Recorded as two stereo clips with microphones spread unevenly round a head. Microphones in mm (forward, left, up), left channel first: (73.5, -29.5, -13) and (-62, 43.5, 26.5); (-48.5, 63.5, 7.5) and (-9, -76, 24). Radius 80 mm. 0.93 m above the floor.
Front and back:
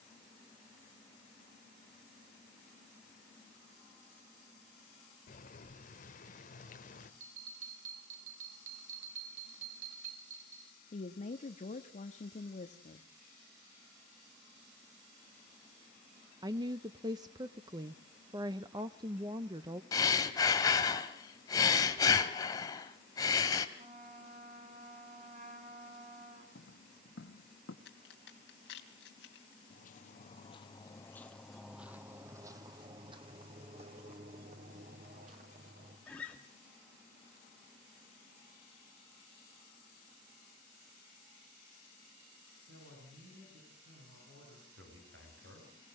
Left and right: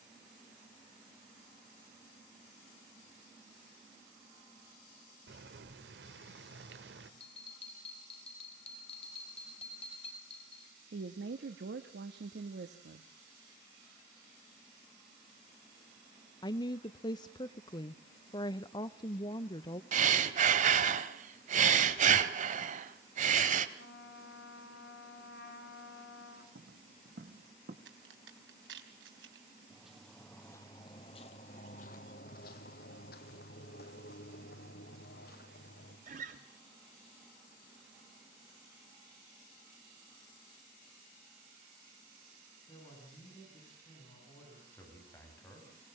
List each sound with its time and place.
5.3 s boiling: 75° right, 1.8 m
7.2 s a bell: 155° left, 3.5 m
10.9 s a woman speaking: 65° right, 1.3 m
16.4 s a woman speaking: 80° left, 0.6 m
19.9 s breathing: 105° right, 1.4 m
23.8 s a trumpet: 110° left, 3 m
26.6 s footsteps: 55° right, 2.5 m; by 27.8 s 40° right, 2 m
27.9 s a crack: 50° right, 3 m
29.7 s footsteps: straight ahead, 1.2 m; by 36.0 s 120° left, 3 m
36.1 s a guitar: 105° right, 2.5 m
42.7 s a man speaking: 165° left, 8.5 m
44.7 s a man speaking: straight behind, 8 m